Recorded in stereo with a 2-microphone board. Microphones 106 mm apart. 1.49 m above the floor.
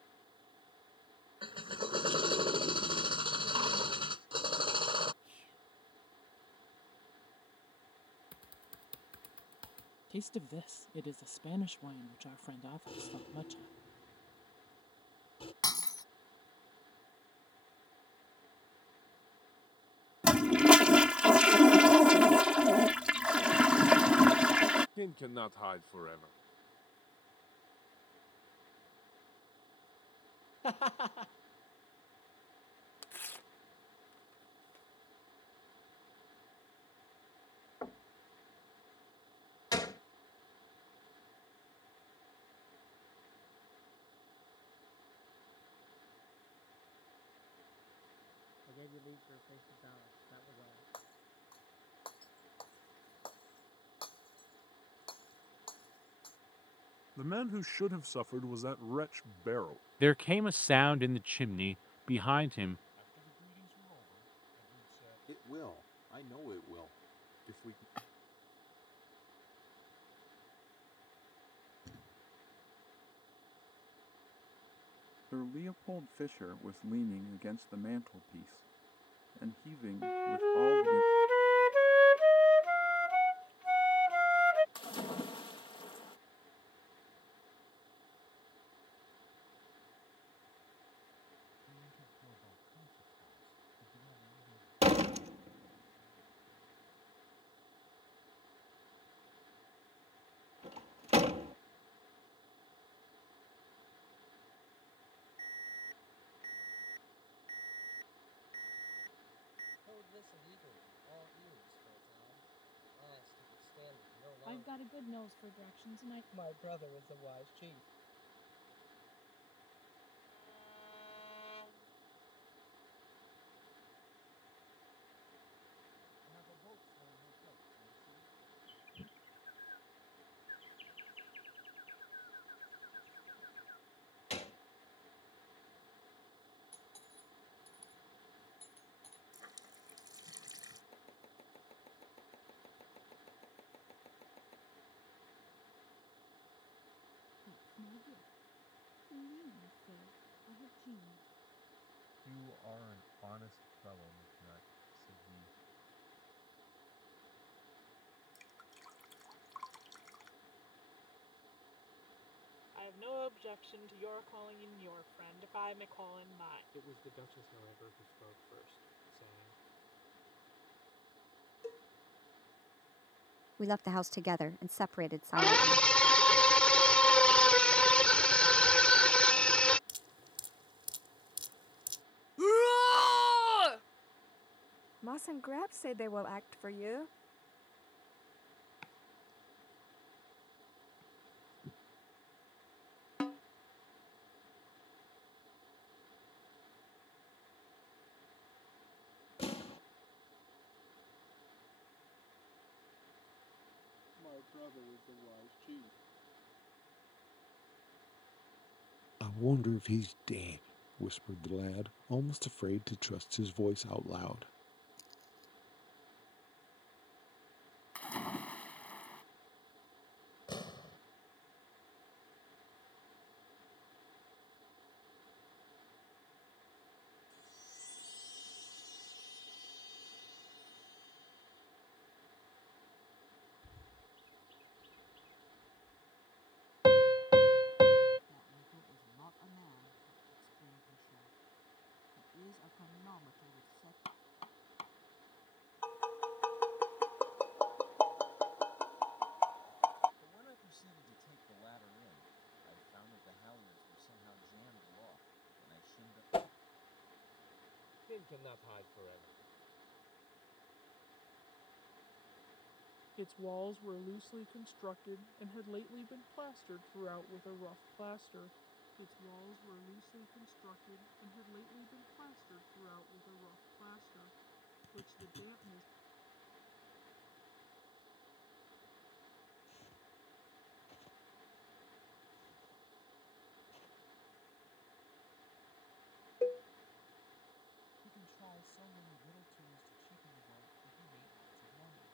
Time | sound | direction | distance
1.4 | a drill | 55° right (ahead or behind) | ?
5.2 | whispering | 10° right (ahead or behind) | ?
8.3 | typing on a keyboard | 55° right (ahead or behind) | ?
10.1 | a woman speaking | 65° left (ahead or behind) | ?
12.9 | a rattle | 65° left (ahead or behind) | ?
15.6 | breaking glass | 35° left (ahead or behind) | ?
20.2 | a toilet flushing | 10° right (ahead or behind) | ?
25.0 | a man speaking | 45° left (ahead or behind) | ?
30.6 | laughter | 75° left (ahead or behind) | ?
33.0 | tearing paper | 20° left (ahead or behind) | ?
37.8 | knocking | 40° left (ahead or behind) | ?
39.7 | a gunshot | 40° left (ahead or behind) | ?
48.7 | a man speaking | 45° left (ahead or behind) | ?
50.9 | breaking glass | 55° left (ahead or behind) | ?
57.2 | a man speaking | 30° right (ahead or behind) | ?
60.0 | a man speaking | 15° right (ahead or behind) | ?
63.0 | a man speaking | 85° left | ?
65.3 | a man speaking | 45° left (ahead or behind) | ?
68.0 | a splash | 15° left (ahead or behind) | ?
71.8 | a thud | 35° right (ahead or behind) | ?
75.3 | a man speaking | 25° right (ahead or behind) | ?
80.0 | a flute | 15° right (ahead or behind) | ?
84.8 | a splash | 55° left (ahead or behind) | ?
91.7 | a man speaking | 55° left (ahead or behind) | ?
94.8 | a door slam | 80° right | ?
105.4 | an alarm | 65° right (ahead or behind) | ?
109.9 | a man speaking | 55° right (ahead or behind) | ?
114.5 | a woman speaking | 80° left | ?
116.3 | a woman speaking | 85° left | ?
120.3 | a violin | 80° left | ?
126.2 | a man speaking | 30° left (ahead or behind) | ?
128.7 | a bird | 60° left (ahead or behind) | ?
134.3 | a gunshot | 75° left (ahead or behind) | ?
136.7 | cutlery clinking | 80° left | ?
139.3 | a running tap | 40° right (ahead or behind) | ?
140.9 | chopping | 85° left | ?
147.5 | a woman speaking | 85° left | ?
152.2 | a man speaking | 35° right (ahead or behind) | ?
158.3 | dripping | centre (ahead or behind) | ?
162.8 | a woman speaking | 80° right | ?
166.7 | a man speaking | 65° left (ahead or behind) | ?
171.6 | a cowbell | 25° left (ahead or behind) | ?
173.6 | a woman speaking | 30° right (ahead or behind) | ?
175.3 | a scream | 10° left (ahead or behind) | ?
179.9 | dripping | 55° right (ahead or behind) | ?
182.4 | a shout | centre (ahead or behind) | ?
185.0 | a woman speaking | 20° left (ahead or behind) | ?
188.8 | chopping | 5° left (ahead or behind) | ?
193.2 | a snare drum | 10° left (ahead or behind) | ?
199.4 | an explosion | 65° left (ahead or behind) | ?
204.2 | a woman speaking | 75° left (ahead or behind) | ?
209.2 | a man speaking | 65° left (ahead or behind) | ?
215.0 | a crack | 30° left (ahead or behind) | ?
217.9 | a splash | 15° left (ahead or behind) | ?
220.5 | an explosion | 45° left (ahead or behind) | ?
227.3 | a chime | 40° left (ahead or behind) | ?
233.6 | a bird | 60° left (ahead or behind) | ?
236.8 | a piano | 40° right (ahead or behind) | ?
238.3 | a woman speaking | 45° left (ahead or behind) | ?
244.1 | knocking | 75° left (ahead or behind) | ?
245.8 | tapping | 20° left (ahead or behind) | ?
250.2 | a man speaking | 40° left (ahead or behind) | ?
256.3 | a whoosh | 55° left (ahead or behind) | ?
258.1 | a man speaking | 85° left | ?
263.2 | a woman speaking | 50° left (ahead or behind) | ?
269.0 | a woman speaking | 40° left (ahead or behind) | ?
274.8 | a zipper | 75° left (ahead or behind) | ?
279.7 | footsteps | 80° left | ?
286.4 | a cowbell | 25° left (ahead or behind) | ?
288.0 | a woman speaking | 65° left (ahead or behind) | ?